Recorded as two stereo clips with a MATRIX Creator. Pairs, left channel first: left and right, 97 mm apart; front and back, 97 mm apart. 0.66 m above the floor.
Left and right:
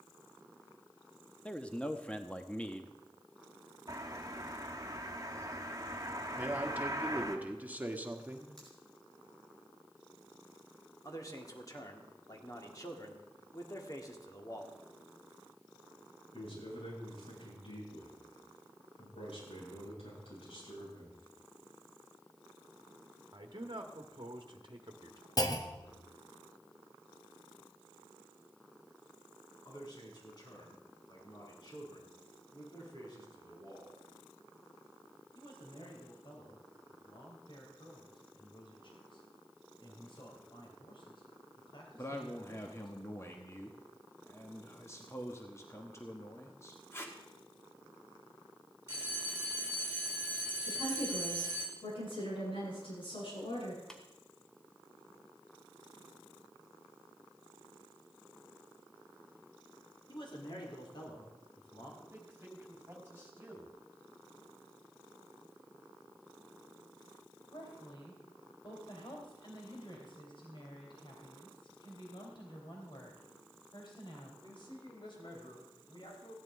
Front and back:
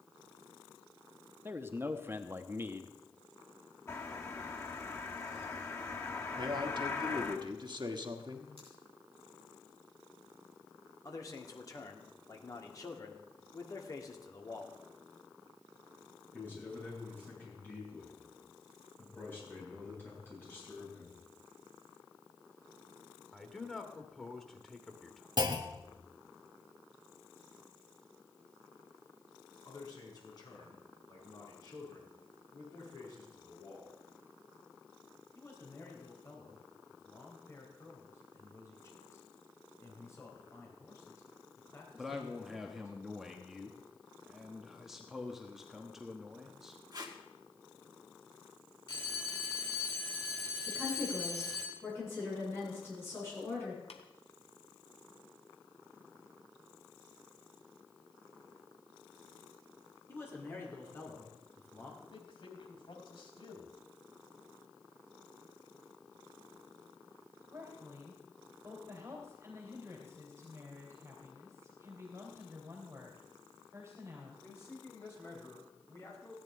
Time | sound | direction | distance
1.4 | a man speaking | 155° left | 0.8 m
3.9 | a bird | 50° right | 1.3 m
6.4 | a man speaking | 160° right | 1.2 m
8.6 | a pop | 5° left | 5.5 m
11.1 | a man speaking | 45° left | 1.8 m
16.3 | a man speaking | 70° left | 9 m
23.3 | a man speaking | 85° right | 1.2 m
25.4 | a clunk | 135° left | 0.9 m
29.6 | a man speaking | 45° left | 5.5 m
35.4 | a man speaking | 60° left | 3 m
42.0 | a man speaking | 95° left | 1.1 m
46.9 | tape being pulled | 145° left | 1.6 m
48.9 | a bell | 35° right | 2.5 m
50.7 | a woman speaking | 65° left | 8.5 m
53.9 | tapping | 5° left | 1.3 m
60.1 | a man speaking | 60° left | 2.5 m
62.0 | a man speaking | 20° right | 4 m
67.5 | a woman speaking | 120° left | 3 m
74.4 | a man speaking | 60° left | 3.5 m